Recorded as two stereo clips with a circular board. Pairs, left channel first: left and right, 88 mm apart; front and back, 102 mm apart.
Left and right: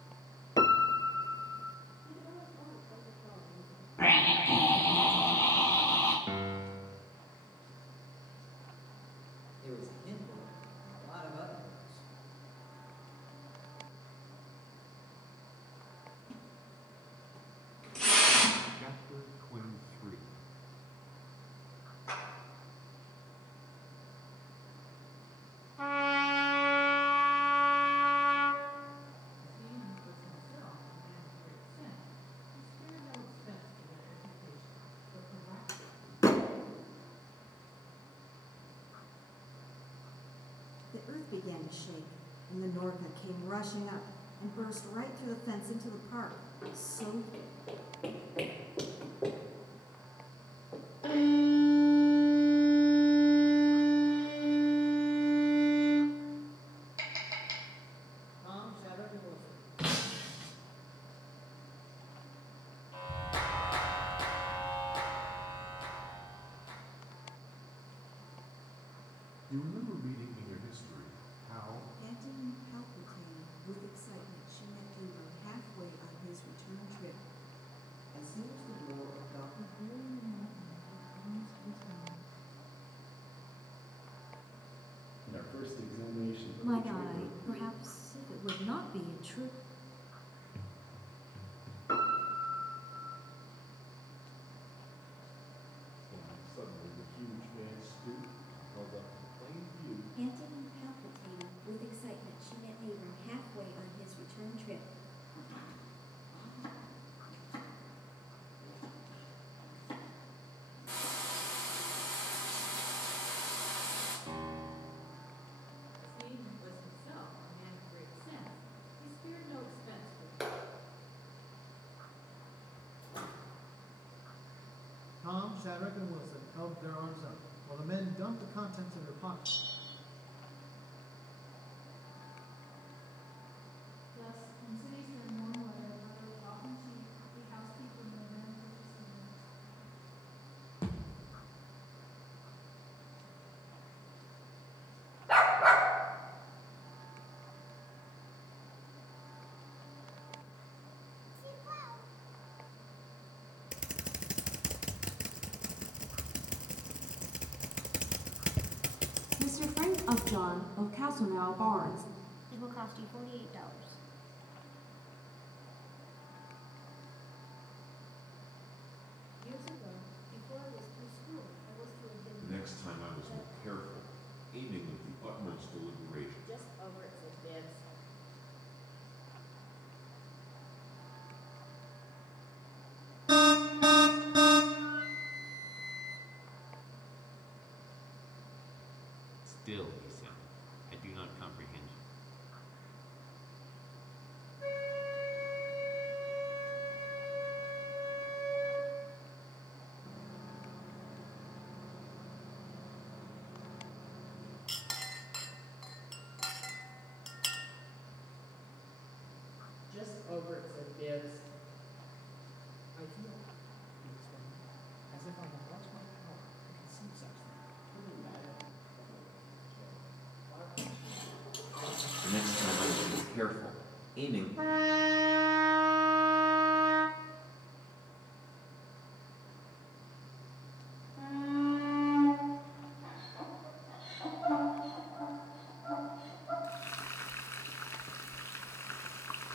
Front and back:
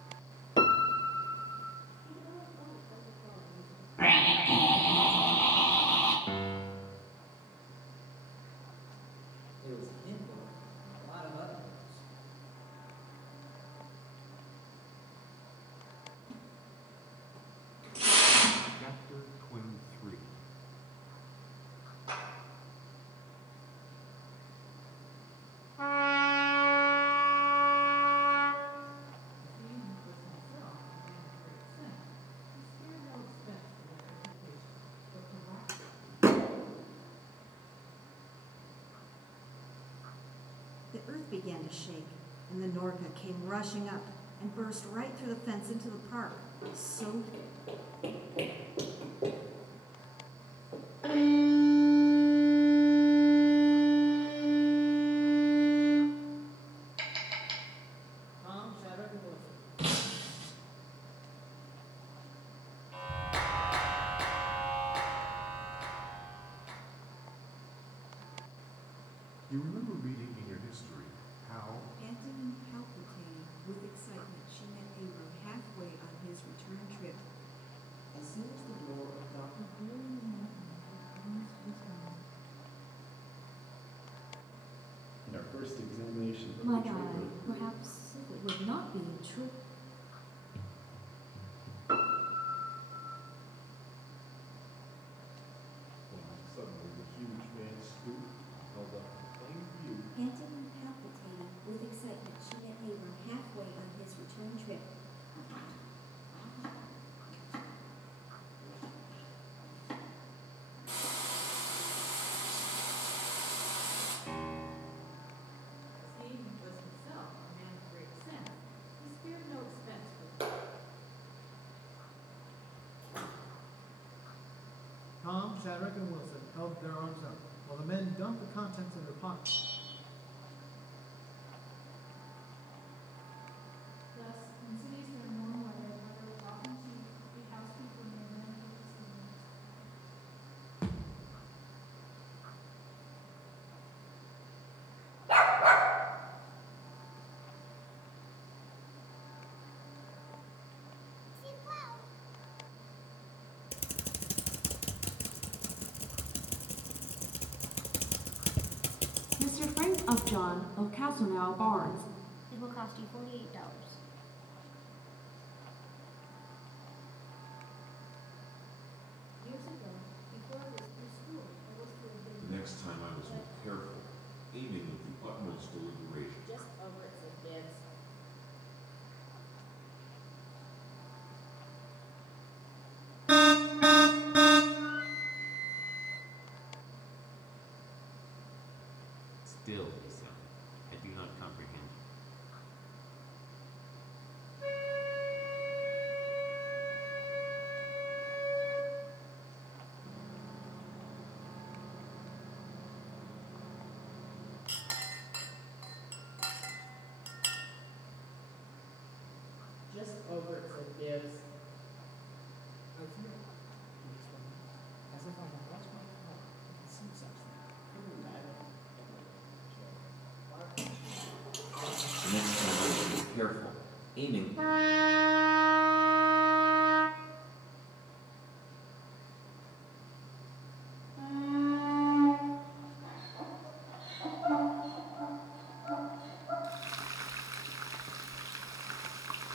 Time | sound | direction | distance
0.6 | a piano | 45° left | 0.6 m
2.0 | a woman speaking | 145° left | 3.5 m
4.0 | a scream | 55° left | 1.4 m
6.3 | a piano | 45° right | 0.9 m
9.6 | a man speaking | 170° left | 6.5 m
16.3 | a splash | 170° left | 4 m
18.8 | a man speaking | 50° right | 1.2 m
22.1 | a clap | 150° left | 7.5 m
25.8 | a trumpet | 5° left | 1.8 m
29.4 | a woman speaking | 150° left | 6.5 m
35.7 | a door slam | 125° left | 1.0 m
40.9 | a woman speaking | 100° left | 1.6 m
46.3 | running footsteps | 170° left | 5 m
51.0 | a violin | 75° left | 2 m
57.0 | tapping | 140° right | 2.5 m
58.4 | a man speaking | 105° left | 5 m
59.8 | breaking glass | 170° right | 1.9 m
62.9 | a clap | 100° left | 3 m
69.5 | a man speaking | 95° right | 1.9 m
72.0 | a woman speaking | 70° left | 1.7 m
78.1 | a woman speaking | 20° left | 5 m
79.6 | a woman speaking | 70° left | 3.5 m
85.3 | a man speaking | 95° left | 5 m
86.6 | a woman speaking | 175° right | 1.5 m
88.5 | a thud | 130° left | 2.5 m
90.5 | footsteps | 25° right | 1.0 m
91.9 | a piano | 130° left | 2.5 m
96.1 | a man speaking | 130° left | 6 m
100.2 | a woman speaking | 170° right | 3.5 m
105.3 | chopping | 85° left | 5.5 m
110.9 | frying | 35° left | 4 m
114.3 | a piano | 85° right | 2.5 m
116.0 | a woman speaking | 120° left | 6 m
120.4 | a clap | 175° right | 2.5 m
123.0 | a splash | 105° left | 5.5 m
125.2 | a man speaking | 55° right | 2 m
129.4 | a bell | 115° left | 0.9 m
134.2 | a woman speaking | 135° left | 7 m
140.8 | a thud | 75° left | 2.5 m
145.3 | a dog barking | 170° left | 6.5 m
151.3 | a child speaking | 95° right | 0.9 m
153.7 | typing on a keyboard | 10° right | 0.5 m
159.4 | a woman speaking | 65° right | 1.4 m
162.5 | a woman speaking | 50° right | 1.2 m
169.4 | a woman speaking | 175° left | 3 m
172.4 | a man speaking | 165° right | 2.5 m
176.4 | a woman speaking | 30° left | 5 m
183.3 | an alarm | 105° right | 1.7 m
184.7 | a flute | 95° right | 1.1 m
189.5 | a man speaking | 20° right | 1.4 m
194.6 | a flute | 135° left | 5.5 m
200.0 | a microwave | 140° left | 4.5 m
204.7 | a clink | 170° left | 0.9 m
209.9 | a woman speaking | 175° right | 4.5 m
212.9 | a man speaking | 15° left | 3 m
217.8 | a man speaking | 90° left | 5.5 m
220.8 | a toilet flushing | 95° left | 1.1 m
222.2 | a man speaking | 25° left | 3 m
224.6 | a trumpet | 135° right | 1.1 m
231.2 | a shout | 165° left | 6.5 m
236.6 | frying | 135° left | 0.6 m